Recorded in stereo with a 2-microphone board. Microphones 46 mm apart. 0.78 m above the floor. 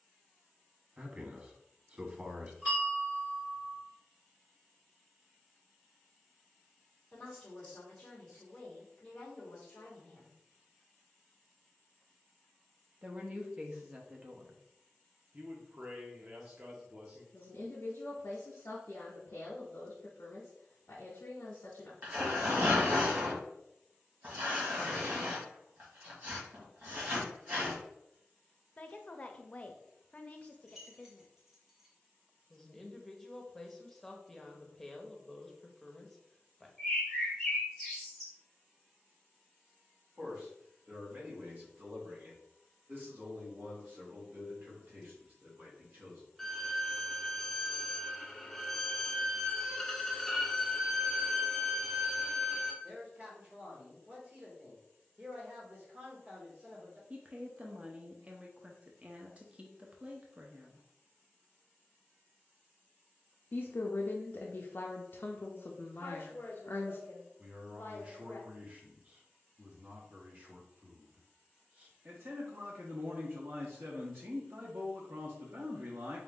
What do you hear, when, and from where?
1.0 s a man speaking: 30° right (ahead or behind), 1.1 m
2.6 s a bell: 30° right (ahead or behind), 1.8 m
7.1 s a woman speaking: 25° left (ahead or behind), 1.8 m
13.0 s a woman speaking: 30° right (ahead or behind), 0.8 m
15.3 s a man speaking: 30° right (ahead or behind), 0.8 m
17.3 s a woman speaking: 55° left (ahead or behind), 1.5 m
22.0 s tearing paper: 40° right (ahead or behind), 1.6 m
28.8 s a woman speaking: 30° left (ahead or behind), 0.5 m
30.7 s keys jangling: 10° right (ahead or behind), 1.0 m
32.5 s a woman speaking: 5° left (ahead or behind), 0.7 m
36.8 s a bird: 5° left (ahead or behind), 2 m
40.2 s a man speaking: 45° right (ahead or behind), 2 m
46.4 s a violin: 5° left (ahead or behind), 0.5 m
52.8 s a man speaking: 30° right (ahead or behind), 2 m
57.1 s a woman speaking: 30° right (ahead or behind), 0.6 m
63.5 s a woman speaking: 45° left (ahead or behind), 0.5 m
66.0 s a woman speaking: 50° left (ahead or behind), 1.5 m
67.4 s a man speaking: 30° right (ahead or behind), 1.2 m
72.0 s a man speaking: 55° right (ahead or behind), 0.8 m